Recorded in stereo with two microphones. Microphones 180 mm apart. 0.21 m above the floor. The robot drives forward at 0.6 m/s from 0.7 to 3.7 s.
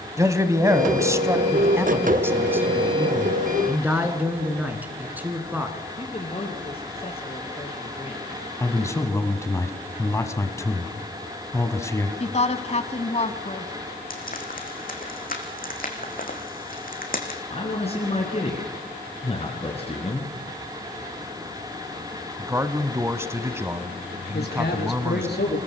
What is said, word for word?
Judge Ribeiro was struck with apoplexy yesterday evening and died during the night at two o'clock. You've been wonderfully successful in approaching Green. I've been so lonely tonight, and last night too. All that's here. He thought of Captain Warkworth. I want to see my kitty. Not but Stephen. The guardroom door stood ajar, and Captain Murmured.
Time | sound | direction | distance
0.2 | a man speaking | 15° right (ahead or behind) | 1.4 m
6.0 | a man speaking | 35° left (ahead or behind) | 4.5 m
8.6 | a man speaking | 15° left (ahead or behind) | 1.8 m
12.2 | a woman speaking | 35° left (ahead or behind) | 1.5 m
14.1 | frying | 55° left (ahead or behind) | 3 m
17.5 | a man speaking | 35° left (ahead or behind) | 2.5 m
22.4 | a man speaking | 15° right (ahead or behind) | 1.0 m
24.3 | a man speaking | 70° left (ahead or behind) | 4 m